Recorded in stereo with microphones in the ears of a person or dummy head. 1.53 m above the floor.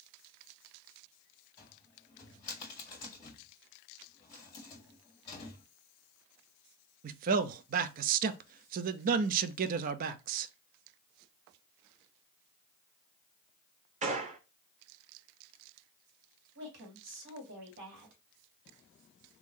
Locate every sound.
1.6 s a cupboard door: 25° left (ahead or behind), 2 m
7.0 s a man speaking: 45° right (ahead or behind), 0.5 m
14.0 s a gunshot: 40° right (ahead or behind), 0.7 m
16.6 s a woman speaking: 60° right (ahead or behind), 2.5 m